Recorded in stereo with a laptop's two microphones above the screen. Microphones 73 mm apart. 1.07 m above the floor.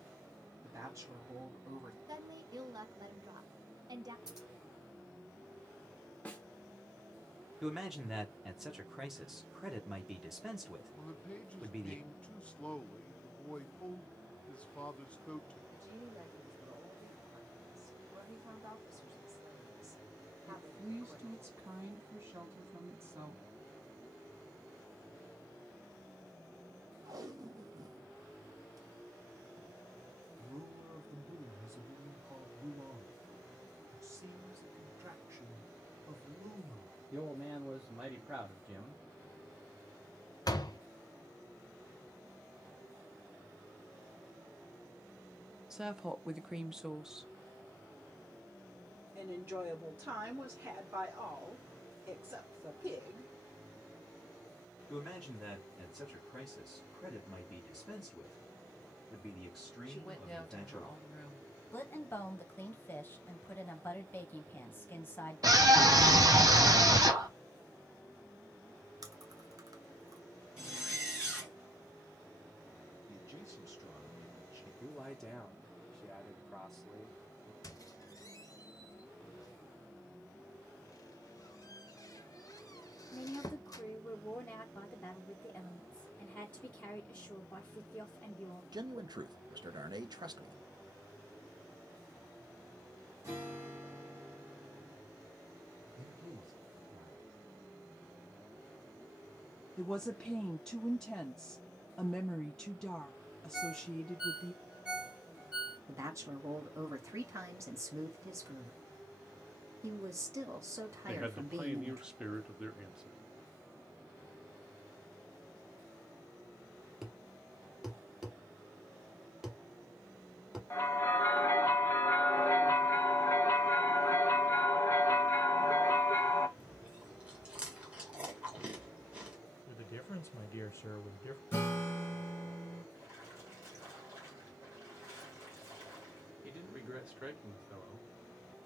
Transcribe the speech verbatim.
The bachelor bowled over. Suddenly, ill luck let him drop, and died. To imagine that, at such a crisis, credit might be dispensed with, when the pages would be the... came too slowly, the boy pulled his father's coat to him. Two legends were all apartments, where he found officers and slaves. It flees to its kind for shelter from itself. The ruler of the moon has a woman called Mulan, which seems a contraction of Luma. The old man was mighty proud of Jim. Serve hot with the cream sauce. An enjoyable time was had by all, except the pig. To imagine that, at such a crisis, credit might be dispensed with, would be the extreme. She went down to her own room. Split and bone the cleaned fish and put in a buttered baking pan, skinned side. The adjacent straw. You lie down, she added crossly. Many of the crew were worn out by the battle with the elements and had to be carried ashore by Frithiof and Bjorn. Genuine truth, Mister Darnay, trust me. It was a pain too intense, a memory too dark, associated with the... The bachelor rolled over three times and smoothed his fur. He was still so tired from being... They had the pioneer spirit of their ancestors. The difference, my dear sir, was different. He didn't regret striking the fellow.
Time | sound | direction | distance
0.6 | a woman speaking | 40° right (ahead or behind) | 1.9 m
2.1 | a woman speaking | 65° right (ahead or behind) | 0.7 m
4.3 | scissors | 5° right (ahead or behind) | 1.5 m
6.2 | a snare drum | 20° left (ahead or behind) | 0.8 m
7.6 | a man speaking | 5° right (ahead or behind) | 0.7 m
11.0 | a man speaking | 15° left (ahead or behind) | 0.5 m
15.7 | a woman speaking | 40° right (ahead or behind) | 1.5 m
20.5 | a woman speaking | 30° right (ahead or behind) | 1.6 m
27.1 | tape being pulled | 55° right (ahead or behind) | 0.8 m
30.4 | a man speaking | 40° right (ahead or behind) | 1.2 m
37.1 | a man speaking | 15° right (ahead or behind) | 0.5 m
40.5 | a door slam | 60° left (ahead or behind) | 0.5 m
45.7 | a woman speaking | 10° right (ahead or behind) | 0.7 m
49.1 | a woman speaking | 30° right (ahead or behind) | 1.7 m
54.9 | a man speaking | 5° left (ahead or behind) | 1.6 m
59.9 | a woman speaking | 10° left (ahead or behind) | 0.9 m
61.7 | a woman speaking | 30° left (ahead or behind) | 0.8 m
65.4 | a scream | 55° right (ahead or behind) | 1.0 m
69.0 | chewing | 55° right (ahead or behind) | 0.6 m
70.6 | a zipper | 5° right (ahead or behind) | 2 m
73.1 | a man speaking | 40° right (ahead or behind) | 2 m
74.8 | a man speaking | centre (ahead or behind) | 0.9 m
77.6 | a squeak | 50° left (ahead or behind) | 0.6 m
83.1 | a woman speaking | 15° left (ahead or behind) | 0.8 m
88.7 | a man speaking | 70° right (ahead or behind) | 0.5 m
93.2 | a guitar | 35° right (ahead or behind) | 1.4 m
96.0 | a man speaking | 55° right (ahead or behind) | 1.2 m
99.8 | a woman speaking | 5° left (ahead or behind) | 0.6 m
103.5 | a ringtone | 15° right (ahead or behind) | 1.1 m
105.9 | a woman speaking | 40° right (ahead or behind) | 0.9 m
111.1 | a man speaking | 10° right (ahead or behind) | 0.8 m
117.0 | a thud | 5° right (ahead or behind) | 0.7 m
120.7 | a bell | 35° left (ahead or behind) | 0.6 m
126.6 | chewing | 15° right (ahead or behind) | 0.9 m
129.7 | a man speaking | 40° left (ahead or behind) | 0.7 m
131.5 | a guitar | 30° left (ahead or behind) | 0.9 m
132.9 | a splash | 35° right (ahead or behind) | 1.9 m
136.4 | a man speaking | 20° right (ahead or behind) | 1.0 m